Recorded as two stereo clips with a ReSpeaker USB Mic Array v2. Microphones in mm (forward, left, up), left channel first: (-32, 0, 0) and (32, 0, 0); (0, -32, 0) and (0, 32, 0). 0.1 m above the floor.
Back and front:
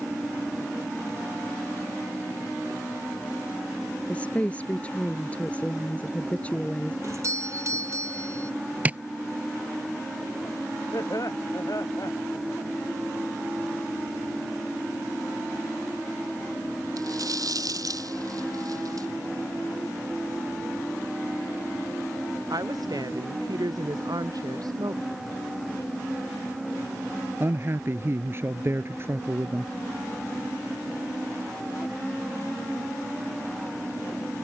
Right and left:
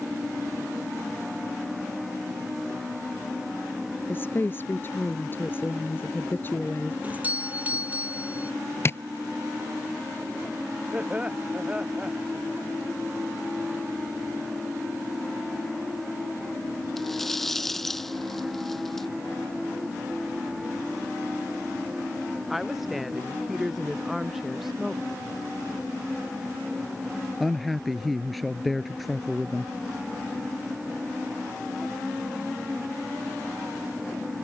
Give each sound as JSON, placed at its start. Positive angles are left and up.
{"t": 4.1, "sound": "a woman speaking", "azimuth_deg": -125}
{"t": 7.0, "sound": "a doorbell", "azimuth_deg": 25}
{"t": 8.8, "sound": "tapping", "azimuth_deg": -60}
{"t": 10.9, "sound": "laughter", "azimuth_deg": 160}
{"t": 17.0, "sound": "a rattle", "azimuth_deg": -5}
{"t": 22.5, "sound": "a woman speaking", "azimuth_deg": 0}
{"t": 27.4, "sound": "a man speaking", "azimuth_deg": -5}